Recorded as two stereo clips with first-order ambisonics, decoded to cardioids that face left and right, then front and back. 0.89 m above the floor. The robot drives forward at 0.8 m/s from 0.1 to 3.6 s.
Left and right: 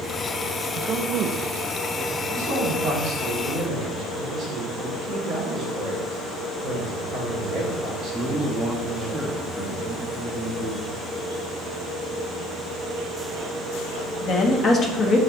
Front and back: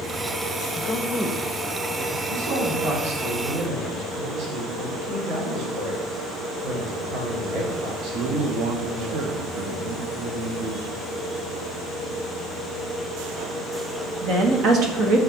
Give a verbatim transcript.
Don't move. Just hold the box station in there. Let's see. I think that was right. I mean, the other box. Move one for sure. Then, as to prevent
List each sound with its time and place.
0.8 s a man speaking: 55° right, 1.0 m; by 2.2 s 140° right, 1.1 m
2.3 s a man speaking: 155° right, 4.5 m; by 9.1 s 160° right, 5.5 m
8.1 s a man speaking: 175° right, 0.9 m
14.2 s a woman speaking: 145° left, 1.5 m